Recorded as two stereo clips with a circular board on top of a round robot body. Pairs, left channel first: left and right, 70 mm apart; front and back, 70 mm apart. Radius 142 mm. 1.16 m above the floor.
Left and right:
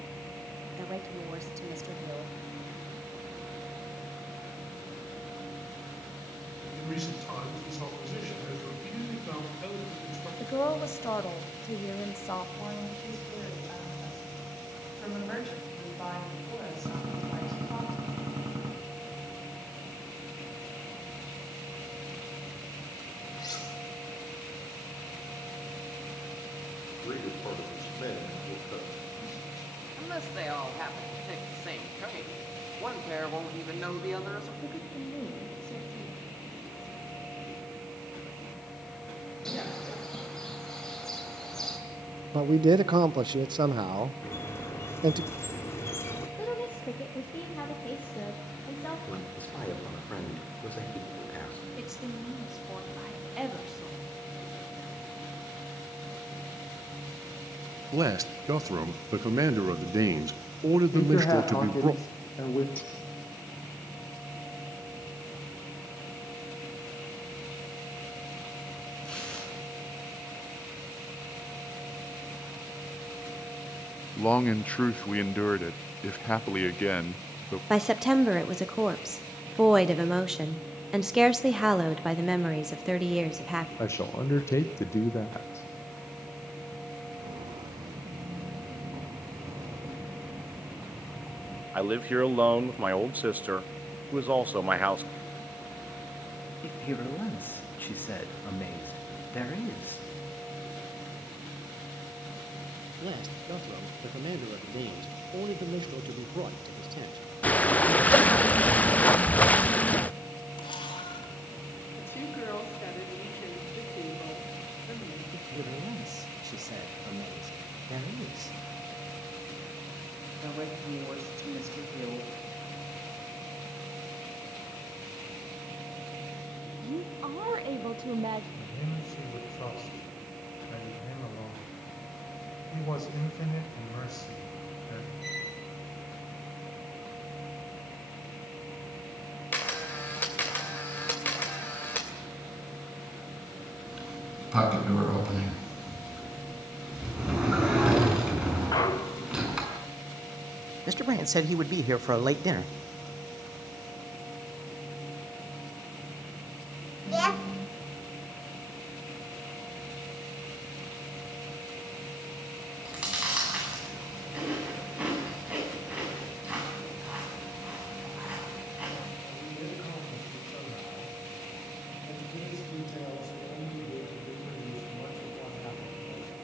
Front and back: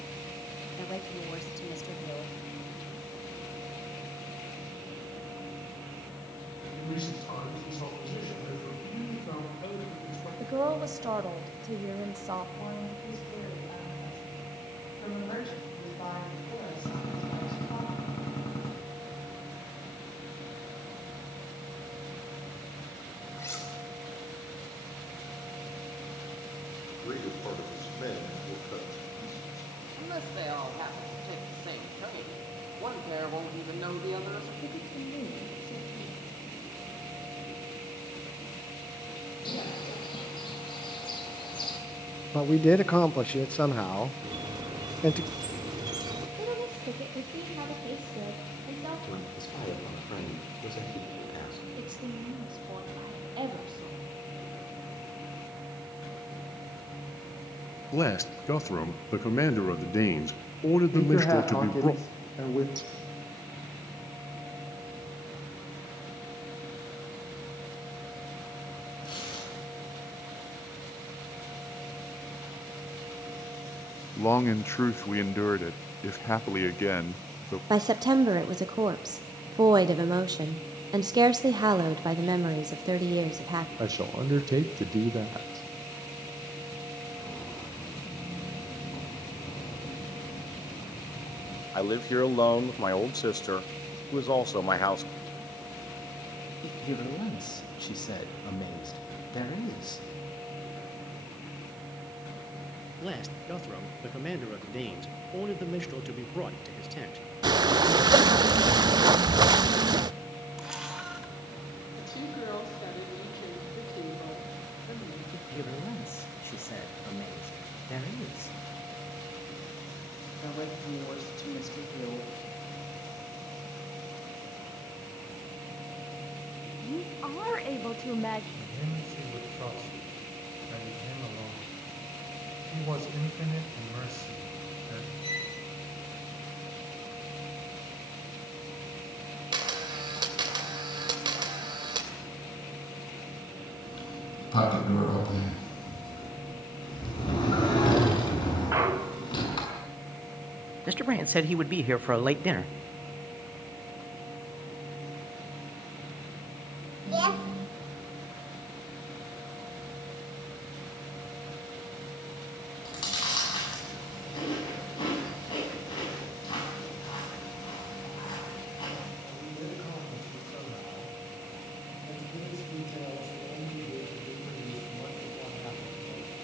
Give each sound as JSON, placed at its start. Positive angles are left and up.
{"t": 0.8, "sound": "a woman speaking", "azimuth_deg": -45, "distance_m": 2.0}
{"t": 6.8, "sound": "a man speaking", "azimuth_deg": -5, "distance_m": 6.5}
{"t": 10.4, "sound": "a woman speaking", "azimuth_deg": 145, "distance_m": 2.0}
{"t": 12.5, "sound": "a woman speaking", "azimuth_deg": 5, "distance_m": 8.5}
{"t": 16.9, "sound": "a gunshot", "azimuth_deg": -45, "distance_m": 4.5}
{"t": 23.4, "sound": "cutlery clinking", "azimuth_deg": 55, "distance_m": 5.0}
{"t": 26.9, "sound": "a man speaking", "azimuth_deg": 45, "distance_m": 5.5}
{"t": 30.0, "sound": "a woman speaking", "azimuth_deg": -175, "distance_m": 4.0}
{"t": 34.6, "sound": "a woman speaking", "azimuth_deg": 10, "distance_m": 3.5}
{"t": 39.5, "sound": "a bird", "azimuth_deg": 5, "distance_m": 3.0}
{"t": 42.3, "sound": "a man speaking", "azimuth_deg": -75, "distance_m": 0.7}
{"t": 44.2, "sound": "a squeak", "azimuth_deg": 145, "distance_m": 1.2}
{"t": 46.4, "sound": "a woman speaking", "azimuth_deg": 155, "distance_m": 2.0}
{"t": 49.1, "sound": "a man speaking", "azimuth_deg": 20, "distance_m": 4.0}
{"t": 51.8, "sound": "a woman speaking", "azimuth_deg": -175, "distance_m": 3.0}
{"t": 57.9, "sound": "a man speaking", "azimuth_deg": -50, "distance_m": 1.0}
{"t": 60.9, "sound": "a man speaking", "azimuth_deg": 50, "distance_m": 1.9}
{"t": 62.8, "sound": "scissors", "azimuth_deg": 155, "distance_m": 6.0}
{"t": 69.0, "sound": "tearing paper", "azimuth_deg": 10, "distance_m": 7.0}
{"t": 74.2, "sound": "a man speaking", "azimuth_deg": 30, "distance_m": 0.6}
{"t": 77.7, "sound": "a woman speaking", "azimuth_deg": -175, "distance_m": 1.0}
{"t": 83.8, "sound": "a man speaking", "azimuth_deg": 140, "distance_m": 0.9}
{"t": 87.1, "sound": "footsteps", "azimuth_deg": -75, "distance_m": 3.0}
{"t": 91.7, "sound": "a man speaking", "azimuth_deg": -25, "distance_m": 0.8}
{"t": 96.6, "sound": "a man speaking", "azimuth_deg": 25, "distance_m": 1.8}
{"t": 103.0, "sound": "a man speaking", "azimuth_deg": -90, "distance_m": 1.3}
{"t": 107.4, "sound": "breathing", "azimuth_deg": 160, "distance_m": 0.5}
{"t": 110.6, "sound": "a camera shutter", "azimuth_deg": 95, "distance_m": 1.1}
{"t": 112.0, "sound": "a woman speaking", "azimuth_deg": 30, "distance_m": 4.5}
{"t": 115.3, "sound": "a man speaking", "azimuth_deg": -60, "distance_m": 2.0}
{"t": 120.4, "sound": "a woman speaking", "azimuth_deg": -40, "distance_m": 3.0}
{"t": 126.8, "sound": "a woman speaking", "azimuth_deg": -80, "distance_m": 0.6}
{"t": 128.6, "sound": "a man speaking", "azimuth_deg": 125, "distance_m": 5.0}
{"t": 135.2, "sound": "a violin", "azimuth_deg": 0, "distance_m": 8.5}
{"t": 139.5, "sound": "a camera shutter", "azimuth_deg": 155, "distance_m": 3.0}
{"t": 143.8, "sound": "a sliding door", "azimuth_deg": -10, "distance_m": 6.0}
{"t": 148.7, "sound": "a clunk", "azimuth_deg": 125, "distance_m": 1.4}
{"t": 150.9, "sound": "a man speaking", "azimuth_deg": -115, "distance_m": 1.1}
{"t": 157.1, "sound": "a child speaking", "azimuth_deg": 180, "distance_m": 1.4}
{"t": 162.8, "sound": "chewing", "azimuth_deg": -15, "distance_m": 8.5}
{"t": 169.2, "sound": "a man speaking", "azimuth_deg": 45, "distance_m": 9.0}